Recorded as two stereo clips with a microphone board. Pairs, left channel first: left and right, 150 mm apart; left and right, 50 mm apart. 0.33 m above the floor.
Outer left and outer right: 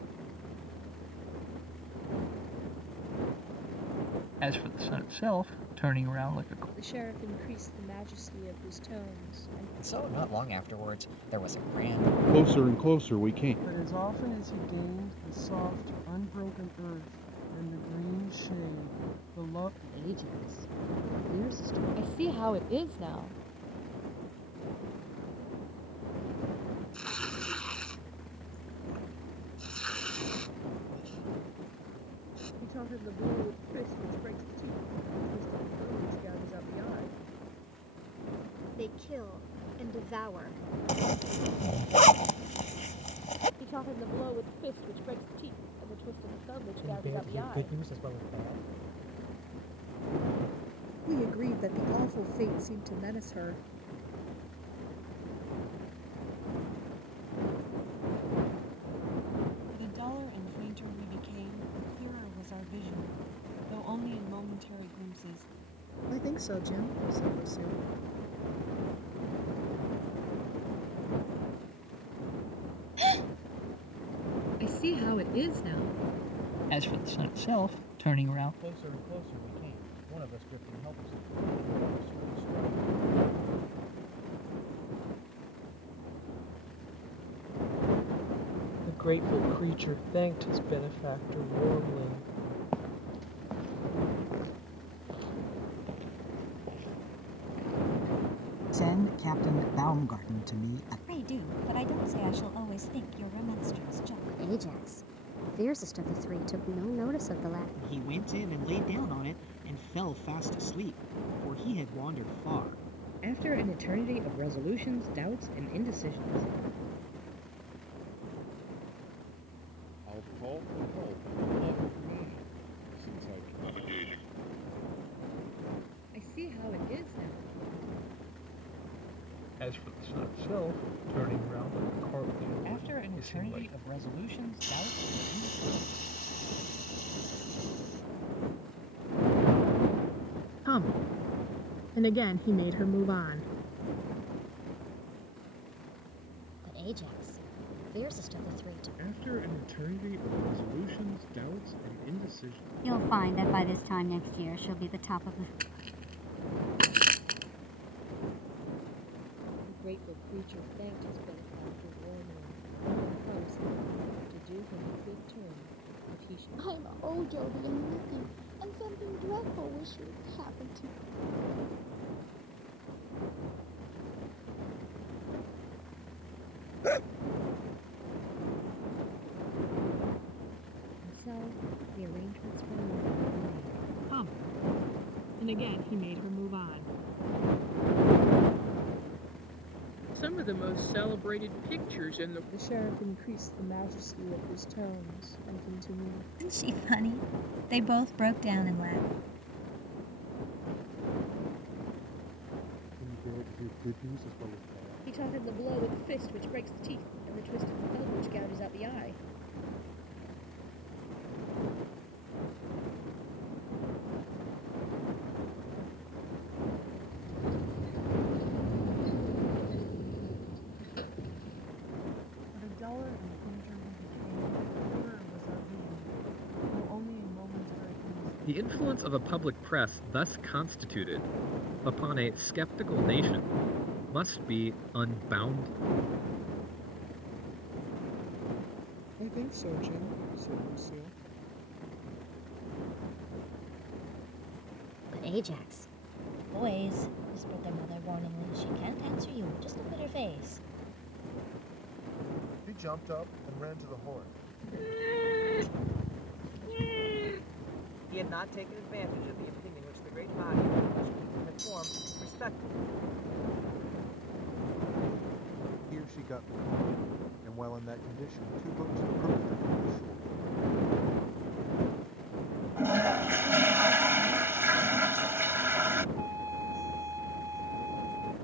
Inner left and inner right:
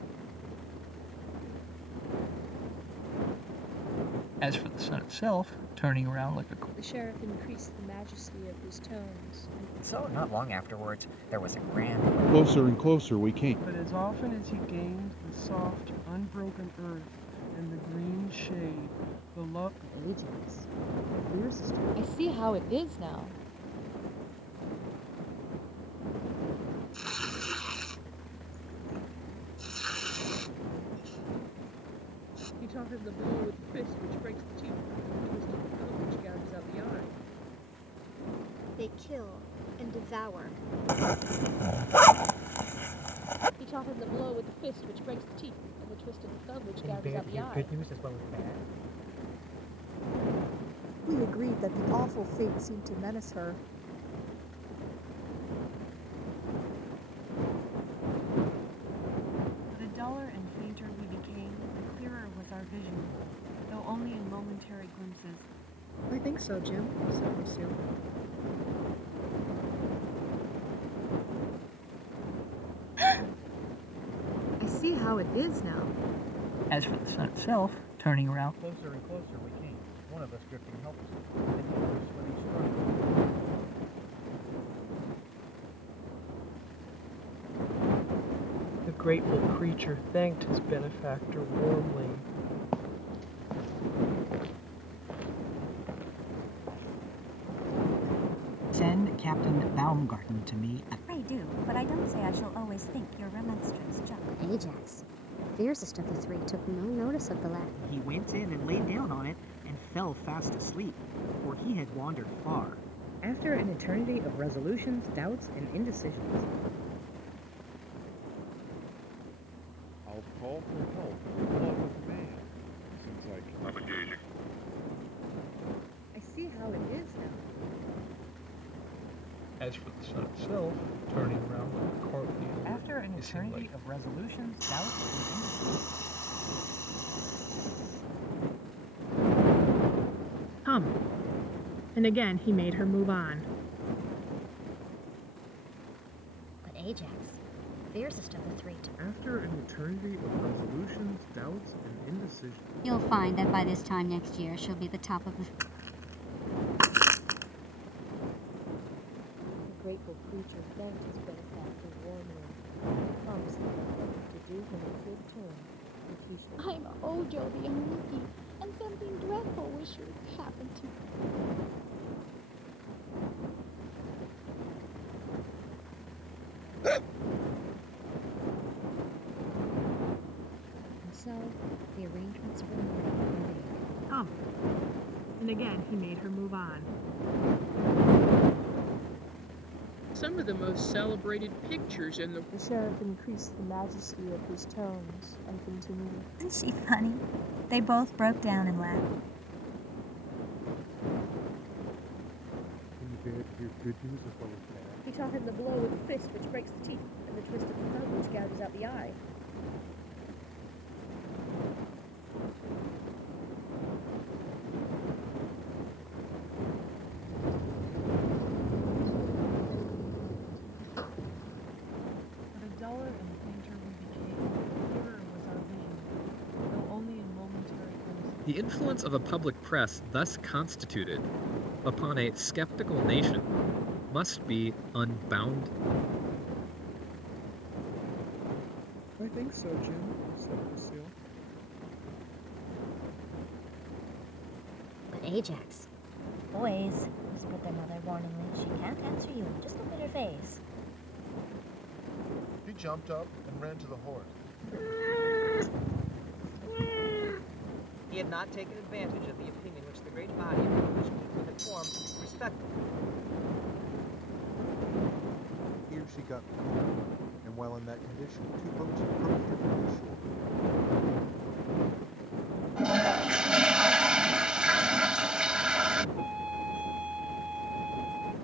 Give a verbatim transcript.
As for the sun itself, turning around like a... The sheriff increased the majesty of his tones. And so, not long afterwards, there was a grand... Closer and closer we came. But as often as he gained the soft, unbroken earth and the green shade, the love... The ages. I see how it is now. He taught him the blow with the fist which breaks the teeth, and the throat which gouges out the eye. They kill and devour. He taught him the blow with the fist which breaks the teeth, and the twist of the thumb which gouges out the eye. Good news as well as bad. He agreed that the awful fate seemed to menace her. The duller and fainter we became, the clearer was our vision, though only in momentary glimpses. I think so, Jim, said Lucille. I see how it is now. As for the sun itself, turning around... Closer and closer we came. One of us drifting helplessly, and the other swimming strongly. The grateful creature thanked his benefactor warmly. Send Captain Baumgarten to me at... I do, but I don't say I shall always think your remonstrance just. Ajax, fiercest of the three, took no notice of the lad. He went in and lay down on it and fell fast asleep, for he had wandered far. After an eternity of resolutions, doubts, and indecisions. I'll call for help. Call with me. Seems like I'm engaging. I see how it is now. As for the sun itself, turning around like a cartwheel, after an eternity like... of resolutions, doubts, and indecisions. Come. And again, he made her move on. But Ajax, fiercest of the three, to... After an eternity of resolutions, doubts, and indecisions. You'll find that by this time next year, she'll be the top of the... Grateful creature thanked his benefactor warmly, and promised to do him a good turn if he should. I'm Ojo the Amusi, and something dreadful will sure to happen to me. And so, the arrangements for the morning were made. Come. And again, he made her move on. Some of the most celebrated pictures in the... The sheriff increased the majesty of his tones and continued. Isn't she funny? They both broke down and laughed. Can you bear to hear good news as well as bad? He taught him the blow with the fist which breaks the teeth, and the twist of the thumb which gouges out the eye. Duller and fainter we became, clearer was our vision, though only in momentary glimpses. The influence of a public press thus constituted upon a skeptical nation must be unbounded. I think so, Jim, said Lucille. But Ajax. Boys, whispered the mother warningly, she can't answer you. Just look at her face. He jumped up and ran to the horse. He had not taken advantage of the opinion which the great body of English people had formed respectful. Here she got the call, and while in that condition, two boats approached her from the shore.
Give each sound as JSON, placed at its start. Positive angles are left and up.
{"t": 4.4, "sound": "a man speaking", "side_deg": -10}
{"t": 6.8, "sound": "a woman speaking", "side_deg": 0}
{"t": 9.8, "sound": "a man speaking", "side_deg": 45}
{"t": 12.3, "sound": "a man speaking", "side_deg": 5}
{"t": 13.7, "sound": "a woman speaking", "side_deg": 25}
{"t": 19.8, "sound": "a woman speaking", "side_deg": -60}
{"t": 22.0, "sound": "a woman speaking", "side_deg": -5}
{"t": 26.9, "sound": "tearing paper", "side_deg": 5}
{"t": 32.6, "sound": "a woman speaking", "side_deg": -20}
{"t": 38.8, "sound": "a woman speaking", "side_deg": -5}
{"t": 40.9, "sound": "a zipper", "side_deg": 50}
{"t": 43.6, "sound": "a woman speaking", "side_deg": 10}
{"t": 46.8, "sound": "a man speaking", "side_deg": -35}
{"t": 51.1, "sound": "a woman speaking", "side_deg": -85}
{"t": 59.7, "sound": "a woman speaking", "side_deg": -40}
{"t": 66.1, "sound": "a woman speaking", "side_deg": 25}
{"t": 73.0, "sound": "a gasp", "side_deg": -45}
{"t": 74.6, "sound": "a woman speaking", "side_deg": 70}
{"t": 76.7, "sound": "a man speaking", "side_deg": 50}
{"t": 78.6, "sound": "a man speaking", "side_deg": -45}
{"t": 88.9, "sound": "a woman speaking", "side_deg": 35}
{"t": 92.7, "sound": "footsteps", "side_deg": 5}
{"t": 98.7, "sound": "a man speaking", "side_deg": 25}
{"t": 101.1, "sound": "a woman speaking", "side_deg": 45}
{"t": 104.3, "sound": "a woman speaking", "side_deg": 0}
{"t": 107.8, "sound": "a man speaking", "side_deg": 45}
{"t": 113.2, "sound": "a man speaking", "side_deg": -55}
{"t": 120.1, "sound": "a man speaking", "side_deg": -40}
{"t": 123.6, "sound": "a man speaking", "side_deg": 45}
{"t": 126.1, "sound": "a woman speaking", "side_deg": -65}
{"t": 129.6, "sound": "a man speaking", "side_deg": 10}
{"t": 132.7, "sound": "a man speaking", "side_deg": 60}
{"t": 134.6, "sound": "a hiss", "side_deg": 70}
{"t": 140.7, "sound": "a woman speaking", "side_deg": 25}
{"t": 146.6, "sound": "a woman speaking", "side_deg": -30}
{"t": 149.0, "sound": "a man speaking", "side_deg": -65}
{"t": 152.8, "sound": "a woman speaking", "side_deg": 10}
{"t": 155.6, "sound": "crushing", "side_deg": -70}
{"t": 159.7, "sound": "a woman speaking", "side_deg": -85}
{"t": 166.6, "sound": "a woman speaking", "side_deg": -25}
{"t": 176.8, "sound": "a dog barking", "side_deg": 15}
{"t": 181.0, "sound": "a woman speaking", "side_deg": -10}
{"t": 184.1, "sound": "a woman speaking", "side_deg": -40}
{"t": 190.2, "sound": "a woman speaking", "side_deg": 10}
{"t": 192.5, "sound": "a woman speaking", "side_deg": 85}
{"t": 196.4, "sound": "a woman speaking", "side_deg": -65}
{"t": 203.0, "sound": "a man speaking", "side_deg": -30}
{"t": 205.1, "sound": "a woman speaking", "side_deg": 60}
{"t": 217.1, "sound": "a sliding door", "side_deg": 75}
{"t": 222.5, "sound": "a woman speaking", "side_deg": -15}
{"t": 228.5, "sound": "a man speaking", "side_deg": -10}
{"t": 239.2, "sound": "a woman speaking", "side_deg": -45}
{"t": 245.1, "sound": "a woman speaking", "side_deg": 0}
{"t": 246.5, "sound": "a woman speaking", "side_deg": -50}
{"t": 252.7, "sound": "a man speaking", "side_deg": -20}
{"t": 254.6, "sound": "a cat meowing", "side_deg": 75}
{"t": 258.1, "sound": "a man speaking", "side_deg": 15}
{"t": 261.6, "sound": "a bell", "side_deg": 0}
{"t": 265.9, "sound": "a man speaking", "side_deg": 5}
{"t": 272.8, "sound": "a toilet flushing", "side_deg": -15}
{"t": 276.1, "sound": "a trumpet", "side_deg": -20}